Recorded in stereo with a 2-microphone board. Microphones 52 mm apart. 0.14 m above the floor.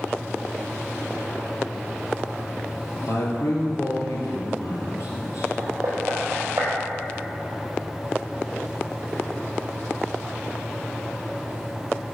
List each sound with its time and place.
3.1 s a man speaking: 60° left (ahead or behind), 3.5 m
5.6 s knocking: 50° right (ahead or behind), 4.5 m